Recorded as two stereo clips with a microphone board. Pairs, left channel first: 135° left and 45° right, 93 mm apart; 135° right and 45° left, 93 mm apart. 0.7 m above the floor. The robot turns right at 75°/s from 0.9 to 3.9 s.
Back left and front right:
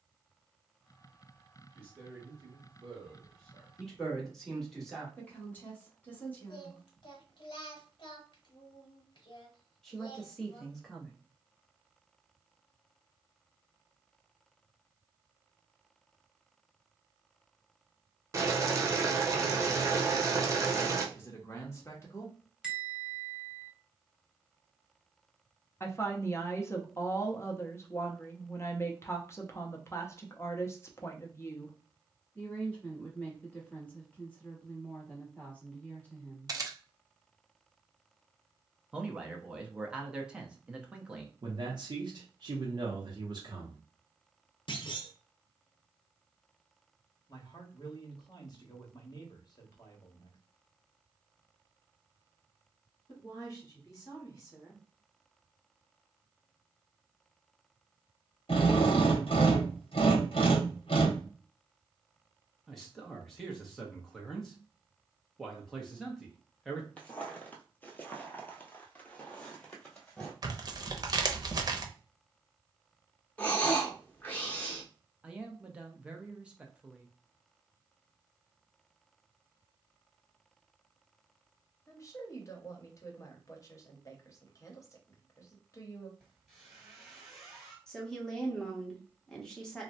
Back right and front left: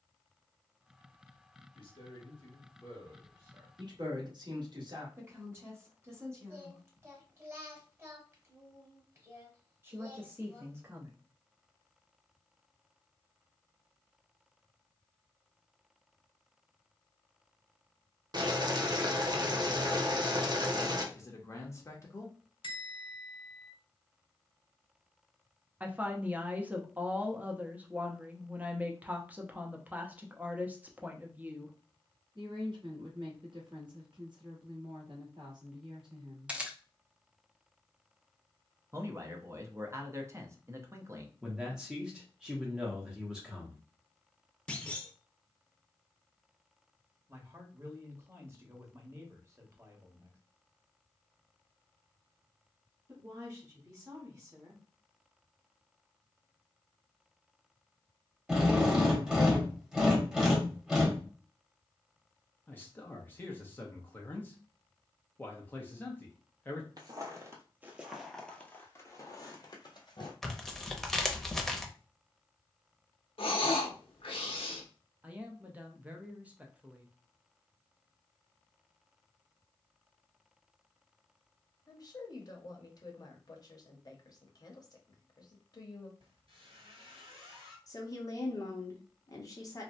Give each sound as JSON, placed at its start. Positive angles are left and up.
{"t": 1.8, "sound": "a man speaking", "azimuth_deg": -135, "distance_m": 1.1}
{"t": 3.8, "sound": "a man speaking", "azimuth_deg": 40, "distance_m": 1.3}
{"t": 5.2, "sound": "a woman speaking", "azimuth_deg": 80, "distance_m": 1.2}
{"t": 6.5, "sound": "singing", "azimuth_deg": 110, "distance_m": 1.0}
{"t": 9.8, "sound": "a woman speaking", "azimuth_deg": 50, "distance_m": 0.6}
{"t": 18.3, "sound": "boiling", "azimuth_deg": 10, "distance_m": 0.6}
{"t": 21.1, "sound": "a man speaking", "azimuth_deg": 180, "distance_m": 0.7}
{"t": 22.6, "sound": "a bell", "azimuth_deg": -125, "distance_m": 1.0}
{"t": 25.8, "sound": "a woman speaking", "azimuth_deg": 100, "distance_m": 0.6}
{"t": 32.4, "sound": "a woman speaking", "azimuth_deg": 60, "distance_m": 1.4}
{"t": 36.5, "sound": "a camera shutter", "azimuth_deg": -25, "distance_m": 0.5}
{"t": 38.9, "sound": "a man speaking", "azimuth_deg": 25, "distance_m": 0.7}
{"t": 41.4, "sound": "a man speaking", "azimuth_deg": -35, "distance_m": 0.7}
{"t": 44.7, "sound": "a clunk", "azimuth_deg": 145, "distance_m": 0.6}
{"t": 47.3, "sound": "a man speaking", "azimuth_deg": 100, "distance_m": 1.1}
{"t": 53.1, "sound": "a woman speaking", "azimuth_deg": 90, "distance_m": 1.7}
{"t": 58.5, "sound": "a drill", "azimuth_deg": 125, "distance_m": 0.8}
{"t": 62.7, "sound": "a man speaking", "azimuth_deg": -140, "distance_m": 0.6}
{"t": 67.0, "sound": "footsteps", "azimuth_deg": 65, "distance_m": 0.9}
{"t": 70.4, "sound": "tearing paper", "azimuth_deg": -55, "distance_m": 0.5}
{"t": 73.4, "sound": "breathing", "azimuth_deg": -155, "distance_m": 0.8}
{"t": 75.2, "sound": "a man speaking", "azimuth_deg": 5, "distance_m": 0.5}
{"t": 81.9, "sound": "a woman speaking", "azimuth_deg": -175, "distance_m": 0.8}
{"t": 86.2, "sound": "a squeak", "azimuth_deg": 40, "distance_m": 1.4}
{"t": 87.9, "sound": "a woman speaking", "azimuth_deg": -145, "distance_m": 0.9}